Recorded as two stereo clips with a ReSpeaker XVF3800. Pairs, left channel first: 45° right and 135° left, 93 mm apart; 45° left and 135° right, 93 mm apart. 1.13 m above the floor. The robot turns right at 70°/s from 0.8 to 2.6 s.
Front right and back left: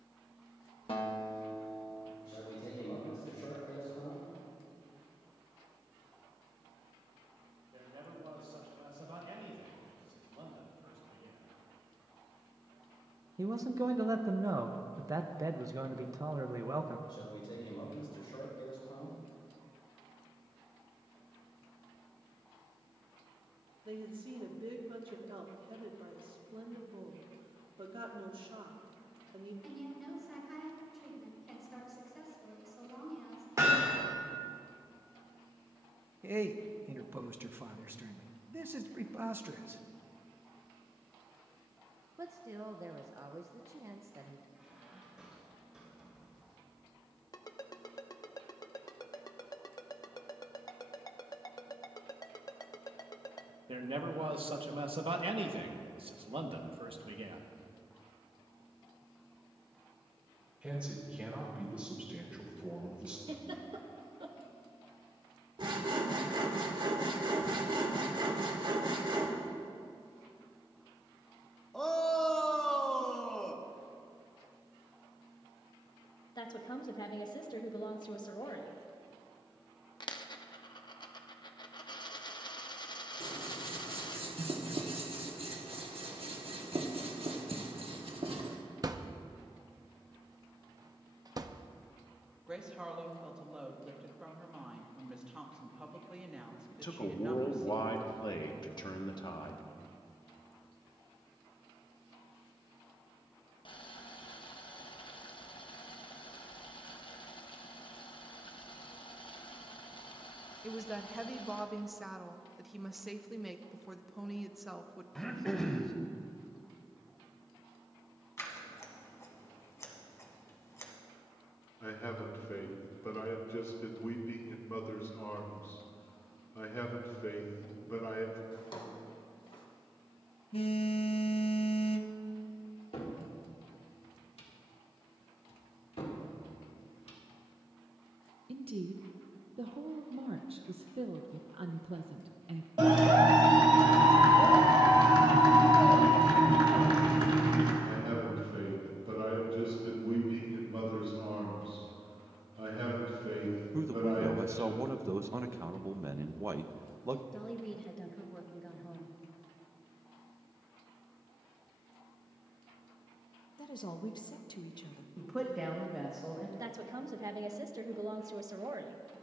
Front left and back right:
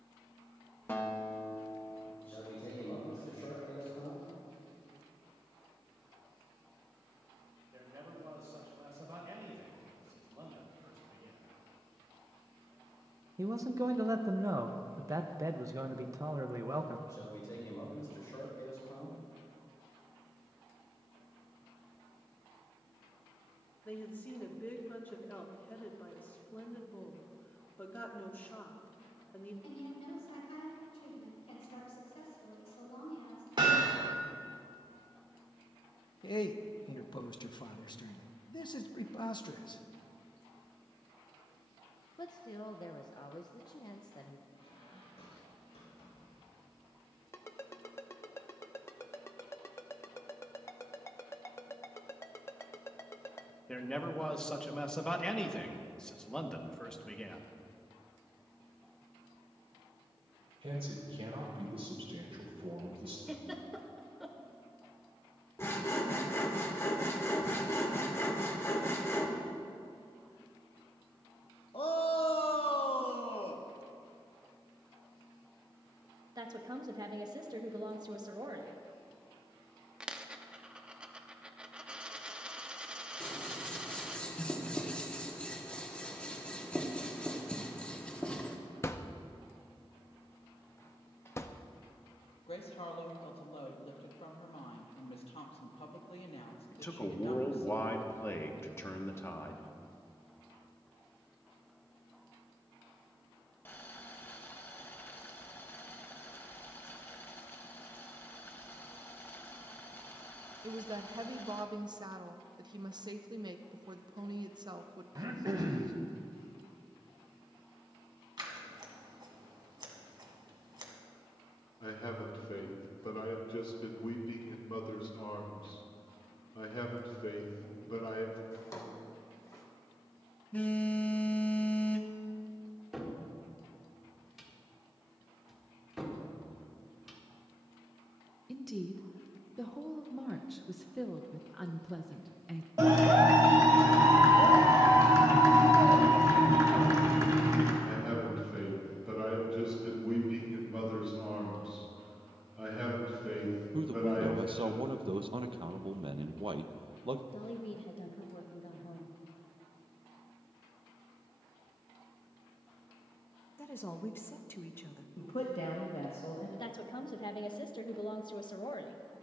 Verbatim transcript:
Shall we take him up, Mister Short Hair's Colonel? There never was such a mess about anything since London first began. He wasn't going to let them know that that bed was going to be tolerably welcome. Shall we take him up, Mister Short Hair's Colonel? They had seen a big bunch of elk headed by a splendid bull, but got no shot. And, the and yet no psychiatric treatment had struck successfully so long as... Hey, interposed her father sternly. This is preposterous. But still, there was always the chance that he... There never was such a mess about anything since London first began. Hence, it cannot be the substantial form of the... Oh! That's what comes with having a sister who belongs to a sorority. Grace Harlow felt a load lifted from her mind when Miss Thompson publicly announced that it took a worldwide plague to turn the tide. It was that heavy bobbing saddle that he must safely make before the pony itself would... I haven't faith, but I have just been weeping in Mother's arms. I haven't faith, but I have... Indeed, the whole of March was filled with unpleasant and... I haven't faith, but I have just been weeping in Mother's arms. I haven't faith. Through the window, I, I saw one of those unaccountable men in white. Look. Dolly Reed had done her work and gone home. That is all we've said to each other. Put down the vessel. And that's what comes with having a sister who belongs to a sorority.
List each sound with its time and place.
0.9 s a guitar: 25° right, 1.3 m; by 2.1 s 65° left, 1.3 m
2.2 s a man speaking: 25° right, 3.5 m; by 4.3 s straight ahead, 3.5 m
7.7 s a man speaking: 170° left, 5 m
13.4 s a man speaking: straight behind, 0.6 m
17.1 s a man speaking: 10° right, 4.5 m
23.9 s a woman speaking: 115° left, 1.5 m
29.6 s a woman speaking: 45° left, 5.5 m
33.6 s hammering: 170° right, 3.5 m
36.2 s a man speaking: 70° left, 0.8 m
42.2 s a woman speaking: 80° left, 0.6 m
44.5 s a squeak: 55° left, 6 m
47.3 s a ringtone: 10° right, 0.7 m
53.7 s a man speaking: 125° left, 1.2 m
60.6 s a man speaking: 150° right, 3.5 m
63.3 s a giggle: 135° left, 1.2 m
65.6 s sawing: 105° left, 1.3 m
71.7 s a shout: 40° left, 1.3 m
76.3 s a woman speaking: 90° right, 1.2 m
80.0 s a dropped coin: 60° right, 0.7 m
83.2 s scissors: 125° left, 1.3 m
88.8 s a thud: 100° left, 0.6 m
92.5 s a woman speaking: 55° left, 1.6 m
96.7 s a man speaking: 15° right, 1.2 m
103.7 s boiling: 20° right, 0.9 m
110.6 s a woman speaking: 135° right, 0.7 m
115.2 s throat clearing: 130° right, 1.1 m
118.4 s scissors: 100° right, 1.9 m
121.8 s a man speaking: 15° left, 1.8 m
128.5 s a drawer: 10° right, 1.5 m
130.5 s a phone buzzing: 30° right, 0.7 m
132.9 s a cupboard door: 50° right, 2 m
138.5 s a woman speaking: 135° left, 0.6 m
142.8 s a clap: 170° left, 2 m
147.8 s a man speaking: 145° left, 6 m
153.7 s a man speaking: 165° right, 0.7 m
157.3 s a woman speaking: 40° left, 1.3 m
163.6 s a woman speaking: 20° right, 0.8 m
165.2 s a woman speaking: 50° left, 1.3 m
166.6 s a woman speaking: 85° left, 0.9 m